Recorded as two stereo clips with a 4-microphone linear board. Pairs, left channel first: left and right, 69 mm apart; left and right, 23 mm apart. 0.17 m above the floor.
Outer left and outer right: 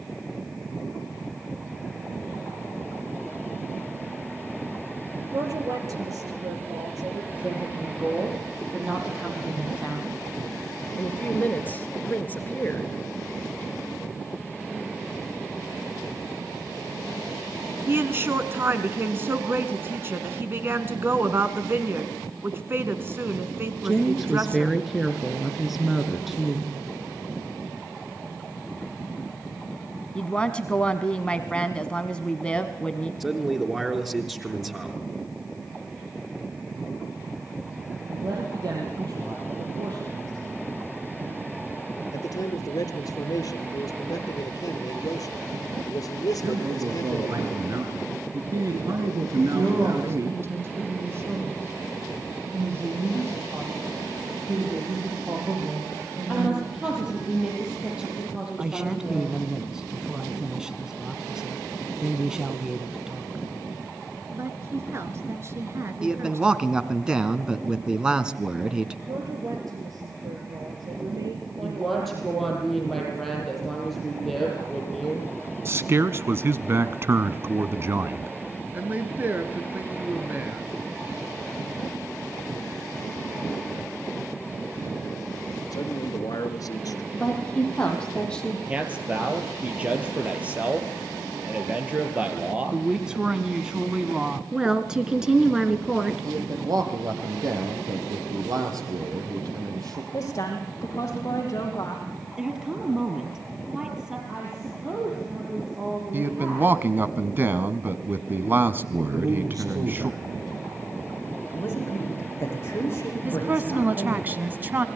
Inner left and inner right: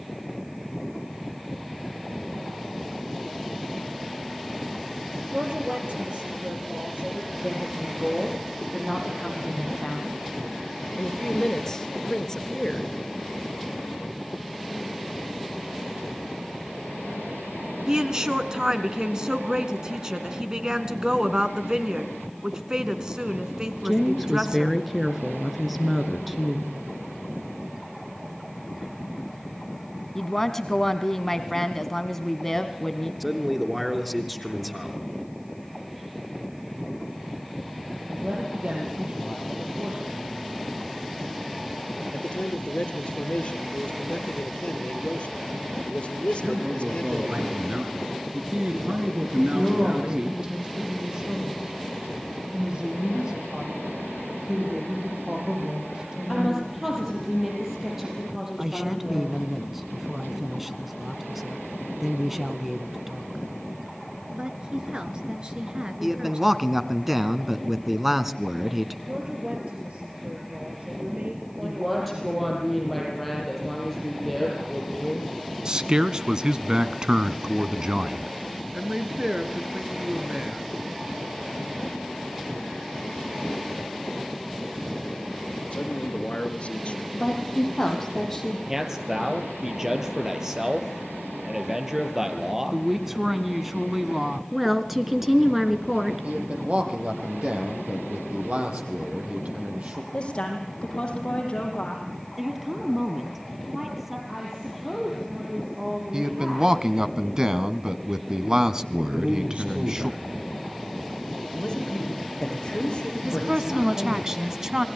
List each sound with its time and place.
5.3 s a woman speaking: 60° right (ahead or behind), 4.5 m
7.3 s a woman speaking: 20° right (ahead or behind), 7.5 m
11.0 s a woman speaking: 25° left (ahead or behind), 2.5 m
17.9 s a woman speaking: 35° right (ahead or behind), 2 m
23.8 s a woman speaking: centre (ahead or behind), 2 m
30.1 s a woman speaking: 15° left (ahead or behind), 1.2 m
33.2 s a man speaking: 5° right (ahead or behind), 3.5 m
38.1 s a man speaking: 70° right (ahead or behind), 6.5 m
42.1 s a man speaking: 65° left (ahead or behind), 3 m
46.4 s a man speaking: 55° right (ahead or behind), 3 m
49.4 s a woman speaking: 35° right (ahead or behind), 8 m
56.3 s a woman speaking: 15° right (ahead or behind), 7 m
58.6 s a man speaking: 10° right (ahead or behind), 1.4 m
64.3 s a woman speaking: 45° right (ahead or behind), 2.5 m
66.0 s a man speaking: 10° right (ahead or behind), 1.8 m
69.1 s a woman speaking: 70° right (ahead or behind), 3 m
71.6 s a woman speaking: centre (ahead or behind), 6.5 m
75.7 s a man speaking: 40° right (ahead or behind), 1.3 m
78.7 s a man speaking: 30° right (ahead or behind), 3.5 m
85.7 s a man speaking: 65° left (ahead or behind), 3 m
87.1 s a woman speaking: 15° left (ahead or behind), 5.5 m
88.7 s a man speaking: 20° right (ahead or behind), 3.5 m
92.7 s a woman speaking: 10° right (ahead or behind), 1.9 m
94.5 s a woman speaking: 10° right (ahead or behind), 2.5 m
96.2 s a man speaking: 70° right (ahead or behind), 5 m
100.1 s a woman speaking: 50° left (ahead or behind), 7 m
102.4 s a woman speaking: 10° right (ahead or behind), 4 m
104.3 s a woman speaking: 20° right (ahead or behind), 6.5 m
106.1 s a man speaking: 30° right (ahead or behind), 1.5 m
109.1 s a man speaking: 60° right (ahead or behind), 5.5 m
111.5 s a man speaking: 35° left (ahead or behind), 9 m
113.2 s a woman speaking: 30° right (ahead or behind), 1.4 m